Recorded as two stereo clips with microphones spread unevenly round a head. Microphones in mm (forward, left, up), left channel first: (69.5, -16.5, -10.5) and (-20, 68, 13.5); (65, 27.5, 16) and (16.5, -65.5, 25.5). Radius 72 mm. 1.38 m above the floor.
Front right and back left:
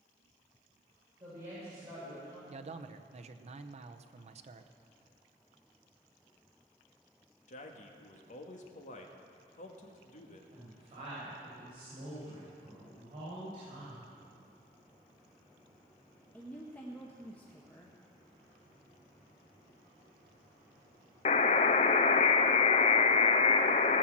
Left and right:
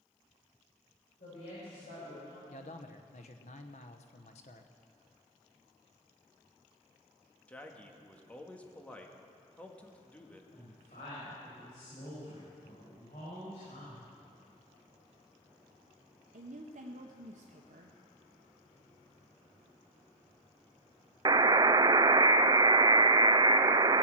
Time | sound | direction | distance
1.2 | a woman speaking | 70° left | 5 m
2.5 | a man speaking | 100° left | 0.8 m
7.5 | a man speaking | 15° right | 1.7 m
10.5 | a woman speaking | 95° left | 6.5 m
16.3 | a woman speaking | 125° right | 0.8 m
21.2 | a buzzer | 65° right | 0.5 m